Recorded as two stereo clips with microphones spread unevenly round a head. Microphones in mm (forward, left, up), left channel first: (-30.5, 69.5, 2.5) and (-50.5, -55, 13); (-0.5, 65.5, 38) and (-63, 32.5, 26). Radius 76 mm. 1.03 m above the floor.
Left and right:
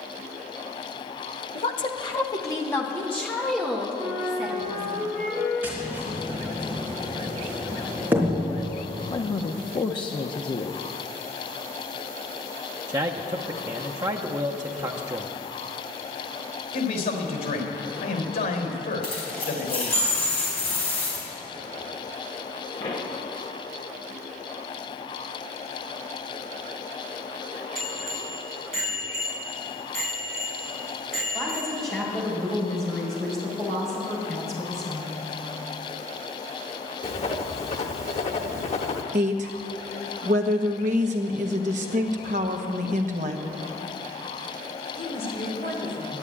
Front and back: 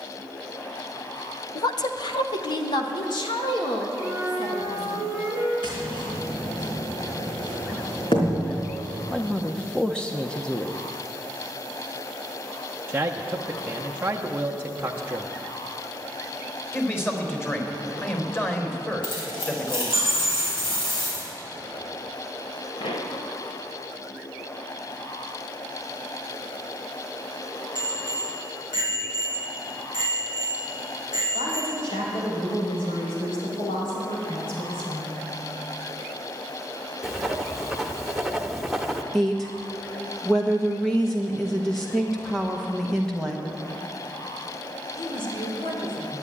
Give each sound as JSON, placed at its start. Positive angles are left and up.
{"t": 1.6, "sound": "a woman speaking", "azimuth_deg": 50, "distance_m": 1.0}
{"t": 4.0, "sound": "a flute", "azimuth_deg": 15, "distance_m": 6.0}
{"t": 5.6, "sound": "tapping", "azimuth_deg": -20, "distance_m": 3.5}
{"t": 9.1, "sound": "a man speaking", "azimuth_deg": 110, "distance_m": 0.8}
{"t": 12.9, "sound": "a man speaking", "azimuth_deg": -140, "distance_m": 0.8}
{"t": 16.7, "sound": "a man speaking", "azimuth_deg": 85, "distance_m": 4.0}
{"t": 19.0, "sound": "a dropped coin", "azimuth_deg": 25, "distance_m": 4.0}
{"t": 22.8, "sound": "a pop", "azimuth_deg": 25, "distance_m": 1.5}
{"t": 27.8, "sound": "a bicycle bell", "azimuth_deg": 0, "distance_m": 6.0}
{"t": 31.3, "sound": "a woman speaking", "azimuth_deg": 5, "distance_m": 5.0}
{"t": 37.0, "sound": "writing", "azimuth_deg": 115, "distance_m": 1.2}
{"t": 39.1, "sound": "a woman speaking", "azimuth_deg": -60, "distance_m": 1.1}
{"t": 45.0, "sound": "a woman speaking", "azimuth_deg": 30, "distance_m": 3.0}